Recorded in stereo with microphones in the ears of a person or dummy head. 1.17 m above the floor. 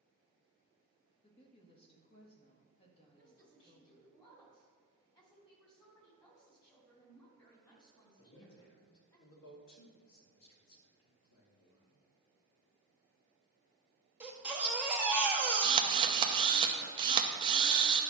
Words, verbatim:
The Bibulus de Quesno had died in October. This doesn't she do love? As if we were somebody else's children and not very nice ones either. And the boat too, said Mistress.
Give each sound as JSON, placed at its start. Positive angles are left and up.
{"t": 1.2, "sound": "a woman speaking", "side_deg": 30, "distance_m": 1.6}
{"t": 3.2, "sound": "a woman speaking", "side_deg": 20, "distance_m": 3.0}
{"t": 8.2, "sound": "a man speaking", "side_deg": 70, "distance_m": 2.5}
{"t": 14.2, "sound": "a baby crying", "side_deg": -5, "distance_m": 1.2}
{"t": 15.6, "sound": "a drill", "side_deg": -25, "distance_m": 0.7}